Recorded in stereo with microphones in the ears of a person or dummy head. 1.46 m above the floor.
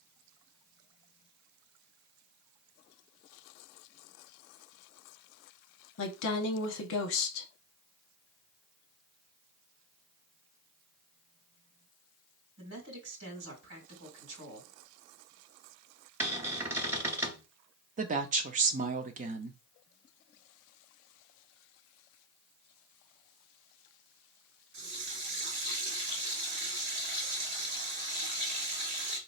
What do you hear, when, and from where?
6.0 s a woman speaking: 75° left (ahead or behind), 1.0 m
12.6 s a man speaking: 70° right (ahead or behind), 2.0 m
16.2 s a cupboard door: 15° right (ahead or behind), 0.7 m
18.0 s a woman speaking: 35° right (ahead or behind), 0.5 m
24.7 s a running tap: 55° right (ahead or behind), 1.6 m